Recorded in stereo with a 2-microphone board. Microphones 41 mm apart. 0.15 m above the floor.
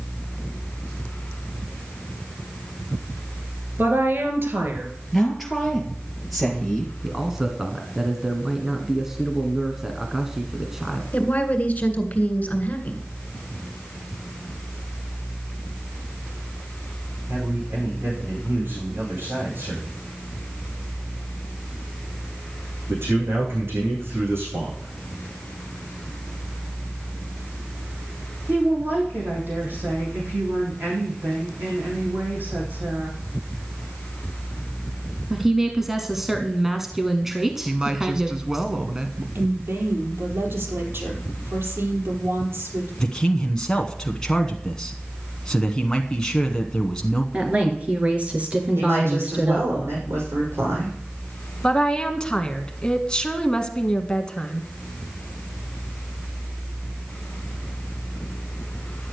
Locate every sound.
3.8 s a woman speaking: 60° right (ahead or behind), 2.5 m
5.1 s a woman speaking: centre (ahead or behind), 3 m
7.0 s a man speaking: 10° right (ahead or behind), 1.7 m
11.1 s a woman speaking: 40° left (ahead or behind), 1.9 m
17.3 s a man speaking: 55° right (ahead or behind), 9.5 m
22.9 s a man speaking: 70° right (ahead or behind), 7.5 m
28.5 s a woman speaking: 50° right (ahead or behind), 7 m
35.3 s a woman speaking: 5° right (ahead or behind), 1.1 m
37.6 s a woman speaking: 15° right (ahead or behind), 1.2 m
39.4 s a woman speaking: 70° right (ahead or behind), 3.5 m
43.0 s a man speaking: 15° left (ahead or behind), 1.0 m
47.3 s a woman speaking: 30° right (ahead or behind), 2.5 m
48.8 s a woman speaking: 80° right, 6 m
51.6 s a woman speaking: 20° left (ahead or behind), 1.4 m